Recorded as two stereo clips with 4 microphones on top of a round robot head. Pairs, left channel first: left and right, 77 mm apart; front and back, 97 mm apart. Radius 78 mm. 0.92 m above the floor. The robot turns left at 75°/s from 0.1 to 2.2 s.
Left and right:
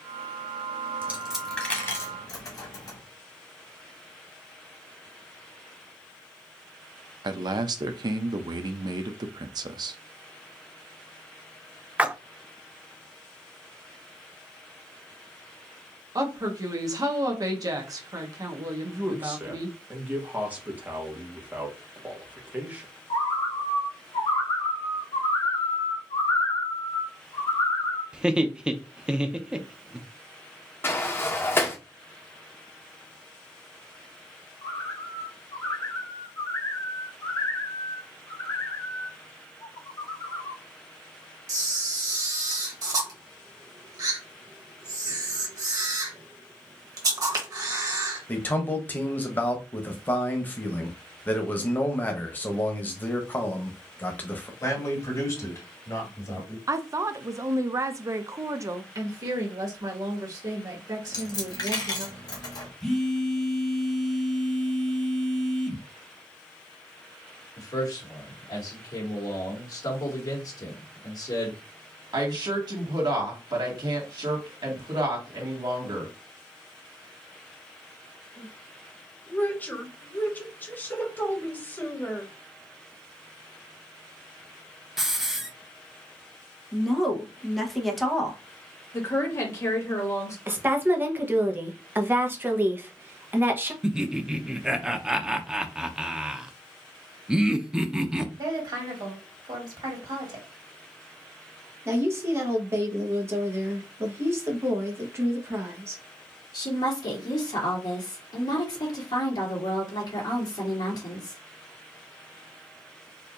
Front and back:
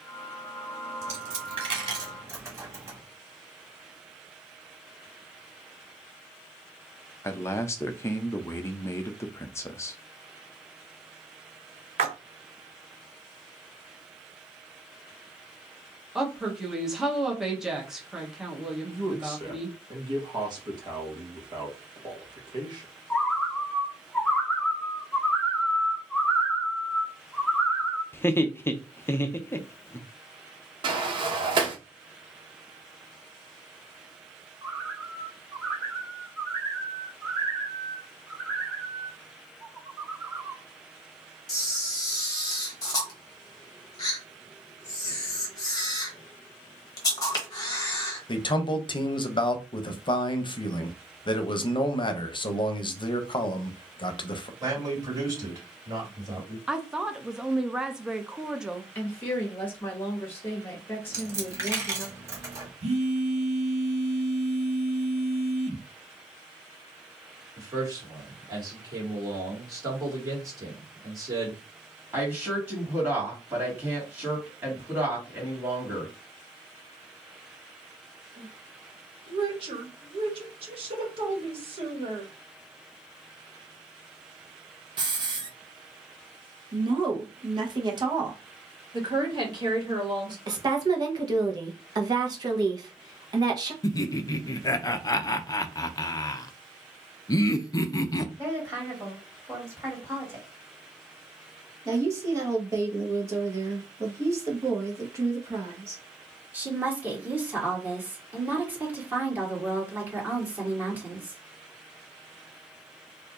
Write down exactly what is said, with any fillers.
At last there came the waiting maid of the princess. Up, Hercules, hollow up Ajax, cried Count William from the balcony. And give hospitality without qualification. They tumbled teams about with a fine feeling that it was no matter so long as their column got to the front. Family produced it, not without it. I thought it was only raspberry cordial, and fearing lest my longer stay might vex him who was wanting up. The first one, as he came along, stumbled against him and said, "I've shirked and put off, but I can't shirk and put off any longer." Richard, Richard, you should have told me sooner. No, nothing at all. The current had carried her along. A spasm of incredulity, a vast relief, and that sh- Very carnival forms part of politics. Now you see that old babe in the woods over there? Well, he's the boy that drew the prize. She must get used to all this, and not expect to find all the world like her own sunny mountains.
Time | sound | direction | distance
1.0 | a dropped coin | 150° right | 1.1 m
7.2 | a man speaking | 65° right | 0.5 m
12.0 | a splash | 165° right | 0.5 m
16.1 | a woman speaking | 100° right | 1.0 m
18.9 | a man speaking | 155° right | 1.2 m
23.1 | a bird | 85° left | 2 m
28.1 | laughter | 25° right | 0.6 m
30.8 | a sliding door | 145° left | 0.7 m
34.6 | a bird | 120° left | 2.5 m
41.5 | a camera shutter | 50° right | 1.1 m
48.3 | a man speaking | 25° left | 0.8 m
54.6 | a man speaking | 130° left | 2.5 m
56.7 | a woman speaking | 100° right | 0.5 m
59.0 | a woman speaking | 70° right | 1.5 m
61.1 | a dropped coin | 120° left | 1.5 m
62.8 | a phone buzzing | 175° left | 1.2 m
67.6 | a man speaking | 125° left | 2 m
72.1 | a woman speaking | 110° right | 2 m
78.4 | a woman speaking | 155° left | 1.7 m
85.0 | a hiss | 170° right | 0.5 m
86.7 | a woman speaking | straight behind | 1.1 m
88.9 | a woman speaking | 140° left | 2 m
90.5 | a woman speaking | 145° right | 1.0 m
93.8 | laughter | 15° right | 0.5 m
98.4 | a woman speaking | 115° right | 2 m
101.8 | a woman speaking | 135° right | 1.2 m
106.5 | a woman speaking | 110° left | 2 m